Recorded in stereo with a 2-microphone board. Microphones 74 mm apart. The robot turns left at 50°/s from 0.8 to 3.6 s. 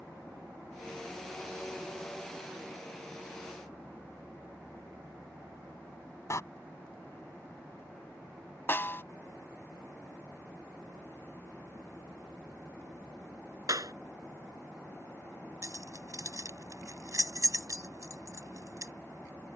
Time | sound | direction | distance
6.3 | a door slam | 45° left (ahead or behind) | ?
8.7 | a snare drum | 30° left (ahead or behind) | ?
13.7 | a clap | 55° right (ahead or behind) | ?
15.6 | keys jangling | 50° right (ahead or behind) | ?